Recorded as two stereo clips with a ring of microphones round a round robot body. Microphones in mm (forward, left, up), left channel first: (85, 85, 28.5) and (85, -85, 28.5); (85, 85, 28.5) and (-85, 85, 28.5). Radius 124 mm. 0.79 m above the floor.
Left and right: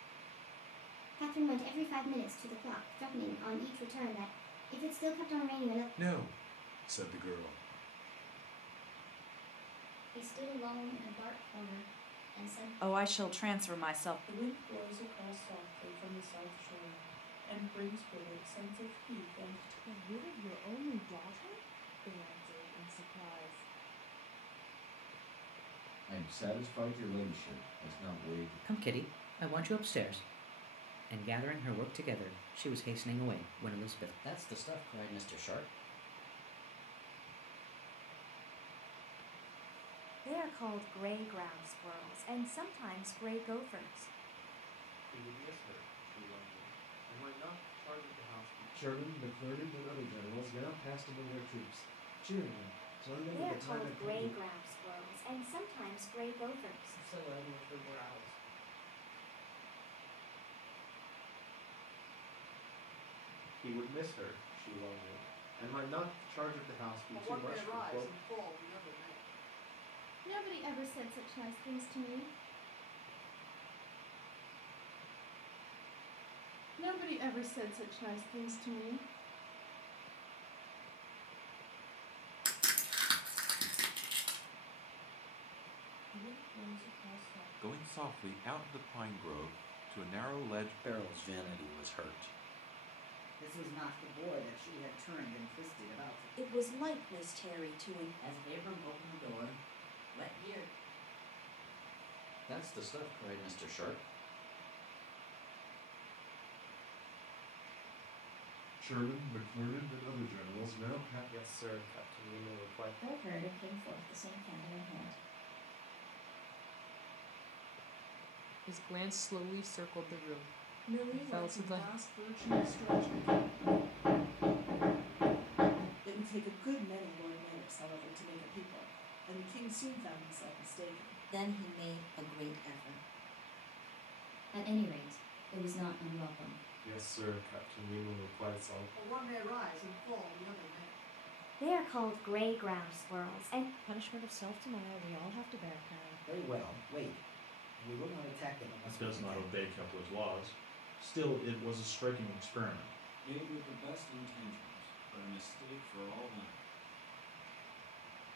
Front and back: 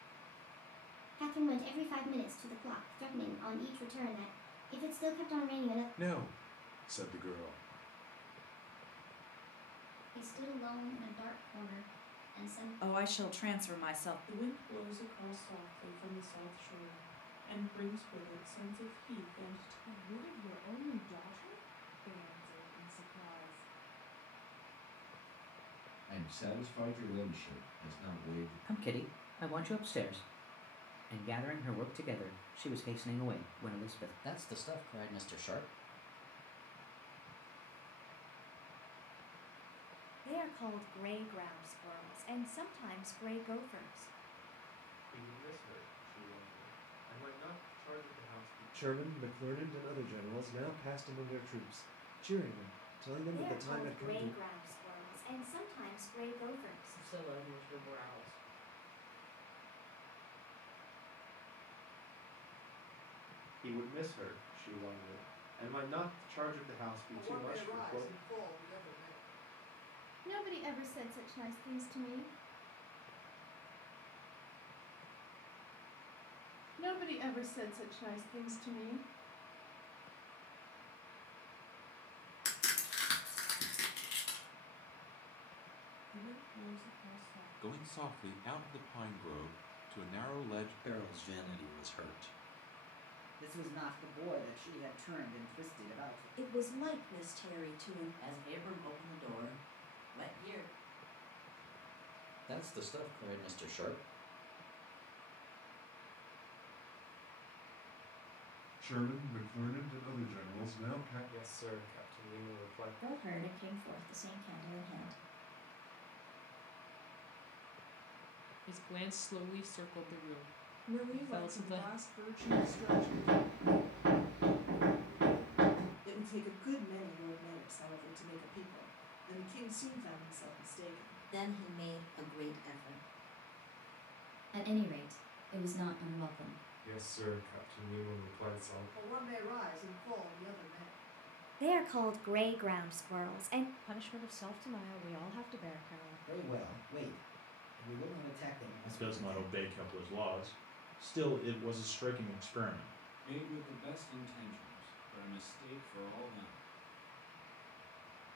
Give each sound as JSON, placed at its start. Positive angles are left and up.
{"t": 1.2, "sound": "a woman speaking", "azimuth_deg": -120, "distance_m": 1.5}
{"t": 6.0, "sound": "a man speaking", "azimuth_deg": -85, "distance_m": 0.8}
{"t": 10.1, "sound": "a woman speaking", "azimuth_deg": -30, "distance_m": 3.0}
{"t": 12.8, "sound": "a woman speaking", "azimuth_deg": -5, "distance_m": 0.6}
{"t": 14.3, "sound": "a woman speaking", "azimuth_deg": -25, "distance_m": 3.0}
{"t": 19.9, "sound": "a woman speaking", "azimuth_deg": -20, "distance_m": 0.7}
{"t": 26.1, "sound": "a man speaking", "azimuth_deg": -35, "distance_m": 3.0}
{"t": 28.6, "sound": "a man speaking", "azimuth_deg": -75, "distance_m": 0.6}
{"t": 34.2, "sound": "a man speaking", "azimuth_deg": 55, "distance_m": 0.8}
{"t": 40.2, "sound": "a woman speaking", "azimuth_deg": -20, "distance_m": 0.7}
{"t": 45.1, "sound": "a man speaking", "azimuth_deg": -35, "distance_m": 1.6}
{"t": 48.7, "sound": "a man speaking", "azimuth_deg": 145, "distance_m": 0.7}
{"t": 53.3, "sound": "a woman speaking", "azimuth_deg": -25, "distance_m": 2.5}
{"t": 57.0, "sound": "a woman speaking", "azimuth_deg": -165, "distance_m": 1.4}
{"t": 63.6, "sound": "a man speaking", "azimuth_deg": -140, "distance_m": 1.2}
{"t": 67.1, "sound": "a woman speaking", "azimuth_deg": 10, "distance_m": 2.0}
{"t": 70.2, "sound": "a woman speaking", "azimuth_deg": -130, "distance_m": 0.8}
{"t": 76.8, "sound": "a woman speaking", "azimuth_deg": -50, "distance_m": 1.0}
{"t": 82.5, "sound": "a crack", "azimuth_deg": -25, "distance_m": 1.1}
{"t": 86.1, "sound": "a woman speaking", "azimuth_deg": -25, "distance_m": 3.0}
{"t": 87.6, "sound": "a man speaking", "azimuth_deg": -20, "distance_m": 0.6}
{"t": 90.8, "sound": "a man speaking", "azimuth_deg": -10, "distance_m": 0.8}
{"t": 93.4, "sound": "a man speaking", "azimuth_deg": -155, "distance_m": 0.6}
{"t": 96.4, "sound": "a woman speaking", "azimuth_deg": 0, "distance_m": 1.4}
{"t": 98.2, "sound": "a man speaking", "azimuth_deg": -140, "distance_m": 1.4}
{"t": 102.5, "sound": "a man speaking", "azimuth_deg": 175, "distance_m": 0.9}
{"t": 108.8, "sound": "a man speaking", "azimuth_deg": -65, "distance_m": 1.2}
{"t": 111.3, "sound": "a man speaking", "azimuth_deg": -15, "distance_m": 1.1}
{"t": 113.0, "sound": "a woman speaking", "azimuth_deg": -165, "distance_m": 1.0}
{"t": 118.7, "sound": "a woman speaking", "azimuth_deg": -25, "distance_m": 0.6}
{"t": 120.9, "sound": "a woman speaking", "azimuth_deg": -115, "distance_m": 1.0}
{"t": 122.4, "sound": "hammering", "azimuth_deg": -175, "distance_m": 0.6}
{"t": 126.0, "sound": "a woman speaking", "azimuth_deg": -30, "distance_m": 1.4}
{"t": 131.3, "sound": "a woman speaking", "azimuth_deg": -30, "distance_m": 1.6}
{"t": 134.5, "sound": "a woman speaking", "azimuth_deg": -175, "distance_m": 1.2}
{"t": 136.8, "sound": "a man speaking", "azimuth_deg": -35, "distance_m": 2.5}
{"t": 138.9, "sound": "a woman speaking", "azimuth_deg": -130, "distance_m": 1.4}
{"t": 141.6, "sound": "a woman speaking", "azimuth_deg": 175, "distance_m": 0.5}
{"t": 143.8, "sound": "a woman speaking", "azimuth_deg": -85, "distance_m": 0.5}
{"t": 146.3, "sound": "a man speaking", "azimuth_deg": -10, "distance_m": 1.9}
{"t": 148.8, "sound": "a man speaking", "azimuth_deg": -135, "distance_m": 0.8}
{"t": 153.2, "sound": "a man speaking", "azimuth_deg": -35, "distance_m": 3.0}